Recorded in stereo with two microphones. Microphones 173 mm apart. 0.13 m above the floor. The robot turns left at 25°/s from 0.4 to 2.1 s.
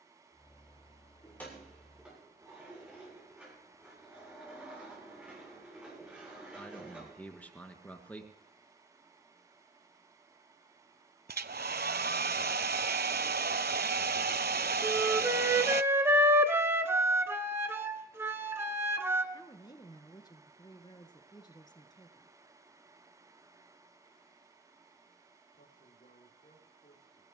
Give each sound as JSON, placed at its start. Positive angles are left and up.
{"t": 1.2, "sound": "keys jangling", "side_deg": 15, "distance_m": 7.0}
{"t": 6.6, "sound": "a man speaking", "side_deg": 10, "distance_m": 1.6}
{"t": 11.3, "sound": "a hair dryer", "side_deg": -75, "distance_m": 0.5}
{"t": 14.8, "sound": "a flute", "side_deg": -15, "distance_m": 1.0}
{"t": 19.3, "sound": "a woman speaking", "side_deg": 25, "distance_m": 1.5}
{"t": 25.5, "sound": "a man speaking", "side_deg": 60, "distance_m": 4.5}